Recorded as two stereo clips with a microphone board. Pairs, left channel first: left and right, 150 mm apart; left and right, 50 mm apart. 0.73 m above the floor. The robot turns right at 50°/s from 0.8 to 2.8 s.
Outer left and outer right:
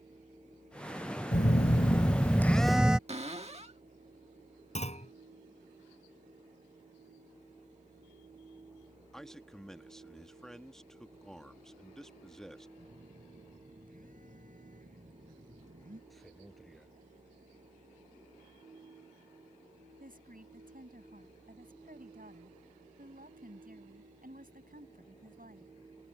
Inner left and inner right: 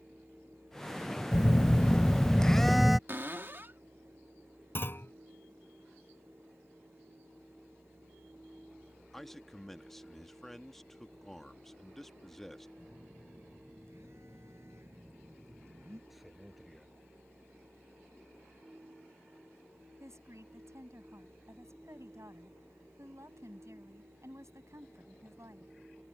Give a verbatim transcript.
Isaac Comenius and his friends took arms and dispossessed Fenutria. This grieved the tender heart of his pretty daughter, who loved him dearly and was the comfort of his life.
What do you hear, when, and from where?
1.3 s a phone buzzing: 110° left; by 3.0 s 175° right
3.1 s a cupboard door: 50° right (ahead or behind)
4.8 s a clunk: 50° left (ahead or behind)
9.1 s a man speaking: 5° left (ahead or behind)
12.8 s a phone buzzing: 70° right (ahead or behind)
16.1 s a man speaking: centre (ahead or behind)
20.0 s a woman speaking: 80° right